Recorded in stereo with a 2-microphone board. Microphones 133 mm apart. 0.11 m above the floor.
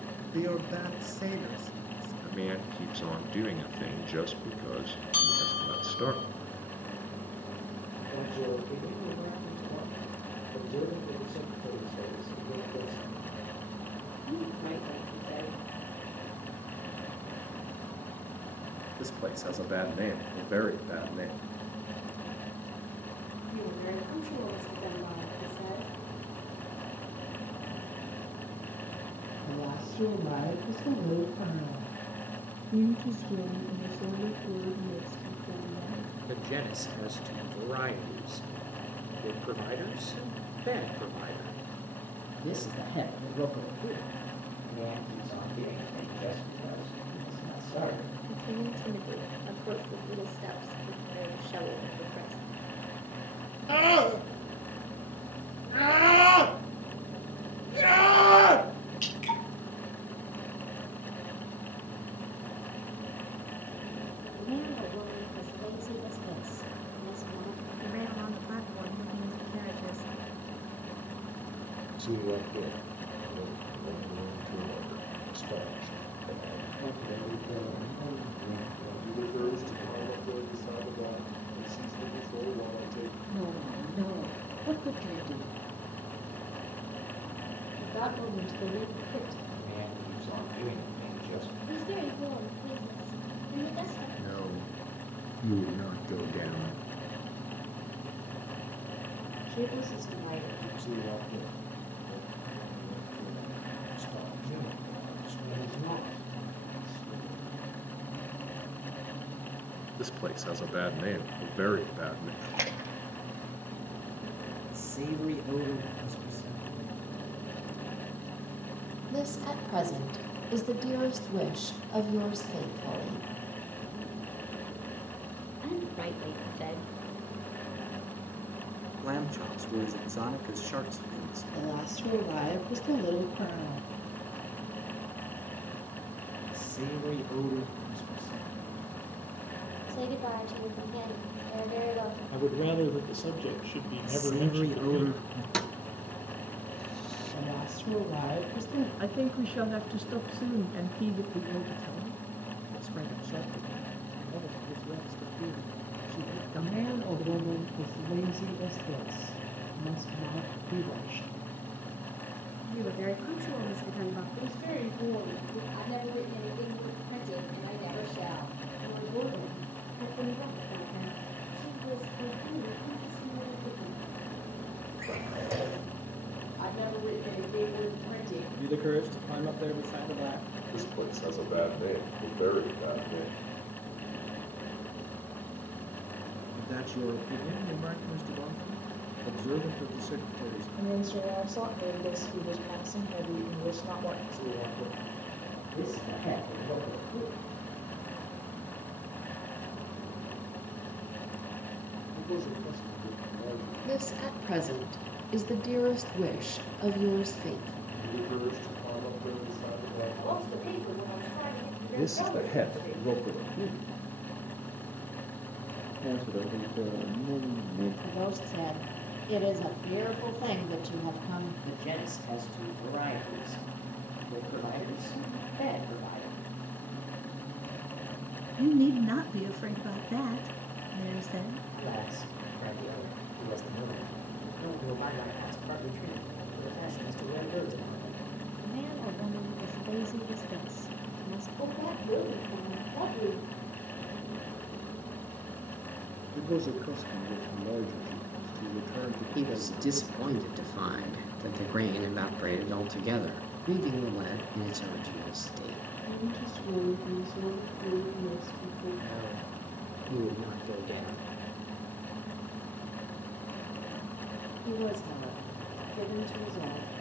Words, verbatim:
They are bad sailors. A man keeps on doing a thing just because he has got started. Oggi che vengono durante il giorno, peggiore per i sottotori stessi, che adesso might like to say. This place has a bad name, a very bad name. Celestial light is the low crown. Unity strong in the solar word mixed before light. The genus has two varieties. Good providers and bad provider. This is the head of the local here. Man keeps on doing anything just because he's not started. Continue timidly, approach with little steps, preparing the shovel of the present. Ah! Ah! Ah! The man or woman as lazy as this. Yes, Mom. The man on the platform looking into carriages. Soon walk in, going from one room to another, astonished. Confidently down on the ground. He prefers to climb up there beside the back and seize the control while I take. No, no. What good can it do? At that moment, the lid clicked. The man keeps on doing a thing just. He's very warm, poisonous. In the dust. No, you will not go down. Shapeless is delighted. So you walk in. Stop. He's not. This place has a bad name, a very bad name. Savory odor is perceptible. This, at present, is the dearest wish of yours faithfully. And rightly said. Lamb chops were as exotic as shark's fins. The last to arrive was the little crown. Savory odor is perceptible. Say goodbye to your companions. They are very welcome. I would rather that the subject should be never Savory mentioned odor. The last to arrive was the... I think we shall have to stop soon and feed it the eau de toilette. It sprang up sharply. I almost had its wax the feeling. She went down. A man or woman as lazy as this must not be rushed. You were very punctual, Mister Dunbar. It was very boring. I've never written anything worth printing, and I never shall. Lord Warden had been right about that. She was a very interesting little kitten. I've never written anything worth printing. Have you the courage to climb up there beside the black? This place has a bad name, a very bad name. If that's your opinion, remarked Mister Bonfim, observant of the secretary's. And when Sir Lancelot heard this, he was passing heavy and wist not what to do. This is the head of the local group. This, at present, is the dearest wish of yours faithfully. The courage to climb up there beside the back. I lost the paper when I was trying to get the This is the head of the local group. The ghost said, "It is a fearful thing that you have come." The genus has two varieties. Good providers and bad provider. You need not be afraid about that, Mary said. Alas, cried the other, who was the mermaid. No one will buy my house partly trimmed, for the fashion is to wear birds upon them. A man or woman as lazy as this must... Oh, that will be fine. That will... It was a custom with larger pupils to return to the... He was disappointed to find that the grain evaporated altogether, leaving the lead in its original state. Into swirl in sort of fluid mist before... No, he would not go down. He was, however, given to resolve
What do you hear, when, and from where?
0.3 s a man speaking: 25° right (ahead or behind), 1.2 m
2.2 s a man speaking: 5° left (ahead or behind), 1.3 m
5.1 s a bell: 70° left (ahead or behind), 3.5 m
8.0 s a man speaking: 75° left (ahead or behind), 6.5 m
14.2 s a woman speaking: 70° left (ahead or behind), 8.5 m
19.0 s a man speaking: 25° right (ahead or behind), 1.3 m
23.5 s a woman speaking: 80° left, 6 m
29.4 s a woman speaking: 75° left (ahead or behind), 4.5 m
32.7 s a woman speaking: 20° right (ahead or behind), 1.6 m
36.3 s a man speaking: 30° right (ahead or behind), 1.6 m
42.4 s a man speaking: 35° left (ahead or behind), 1.7 m
44.6 s a man speaking: 75° left (ahead or behind), 6 m
48.3 s a woman speaking: 25° right (ahead or behind), 2.5 m
53.7 s a scream: 40° left (ahead or behind), 1.9 m
59.0 s dripping: 80° left, 7 m
64.4 s a woman speaking: 45° left (ahead or behind), 4 m
67.8 s a woman speaking: 20° right (ahead or behind), 1.3 m
72.0 s a man speaking: 40° right (ahead or behind), 1.7 m
76.8 s a man speaking: 80° left, 8 m
78.9 s a man speaking: 75° left (ahead or behind), 5.5 m
83.3 s a woman speaking: 5° right (ahead or behind), 2 m
87.8 s a woman speaking: 35° left (ahead or behind), 4 m
89.5 s a man speaking: 60° left (ahead or behind), 9.5 m
91.7 s a woman speaking: 55° left (ahead or behind), 4 m
94.2 s a man speaking: 30° left (ahead or behind), 1.2 m
99.5 s a woman speaking: 75° left (ahead or behind), 5 m
100.8 s a man speaking: 50° left (ahead or behind), 3.5 m
104.4 s a man speaking: 75° left (ahead or behind), 7.5 m
110.0 s a man speaking: 5° right (ahead or behind), 1.0 m
112.4 s a splash: 20° right (ahead or behind), 1.8 m
114.7 s a man speaking: 15° right (ahead or behind), 2.5 m
119.1 s a woman speaking: 5° left (ahead or behind), 3.5 m
125.6 s a woman speaking: 15° left (ahead or behind), 3 m
129.0 s a man speaking: 20° right (ahead or behind), 1.4 m
131.5 s a woman speaking: 60° left (ahead or behind), 3 m
136.5 s a man speaking: 10° left (ahead or behind), 3 m
139.9 s a woman speaking: 50° left (ahead or behind), 4.5 m
142.3 s a man speaking: 45° left (ahead or behind), 2 m
144.1 s a man speaking: 20° right (ahead or behind), 1.1 m
145.5 s a thud: 5° left (ahead or behind), 0.7 m
147.3 s a woman speaking: 65° left (ahead or behind), 4 m
149.0 s a woman speaking: 10° right (ahead or behind), 1.1 m
151.3 s a man speaking: 5° left (ahead or behind), 1.2 m
156.6 s a woman speaking: 15° left (ahead or behind), 2.5 m
162.7 s a woman speaking: 20° left (ahead or behind), 2 m
164.4 s a woman speaking: 75° left (ahead or behind), 6 m
165.7 s a woman speaking: 40° left (ahead or behind), 2.5 m
168.8 s a woman speaking: 80° left, 7.5 m
175.0 s a drawer: 20° right (ahead or behind), 3.5 m
176.6 s a woman speaking: 70° left (ahead or behind), 4 m
178.5 s a man speaking: 25° right (ahead or behind), 1.6 m
180.7 s a man speaking: 60° left (ahead or behind), 4.5 m
186.6 s a man speaking: 20° right (ahead or behind), 1.3 m
190.8 s a woman speaking: 15° right (ahead or behind), 2.5 m
194.3 s a man speaking: 65° left (ahead or behind), 7 m
195.7 s a man speaking: 75° left (ahead or behind), 6.5 m
202.2 s a man speaking: 75° left (ahead or behind), 4 m
203.8 s a woman speaking: 5° left (ahead or behind), 2 m
207.9 s a man speaking: 75° left (ahead or behind), 7.5 m
210.2 s a woman speaking: 75° left (ahead or behind), 9 m
211.9 s a man speaking: 25° left (ahead or behind), 1.9 m
216.0 s a man speaking: 15° left (ahead or behind), 3 m
218.0 s a woman speaking: 45° left (ahead or behind), 3.5 m
221.7 s a man speaking: 75° left (ahead or behind), 5.5 m
228.6 s a woman speaking: 25° right (ahead or behind), 1.5 m
231.7 s a man speaking: 75° left (ahead or behind), 7.5 m
238.6 s a woman speaking: 5° left (ahead or behind), 2.5 m
241.6 s a woman speaking: 65° left (ahead or behind), 7 m
246.3 s a man speaking: 25° right (ahead or behind), 1.5 m
249.3 s a man speaking: 30° right (ahead or behind), 1.2 m
256.1 s a woman speaking: 65° left (ahead or behind), 4.5 m
259.0 s a man speaking: 40° right (ahead or behind), 1.6 m
264.6 s a woman speaking: 60° left (ahead or behind), 3.5 m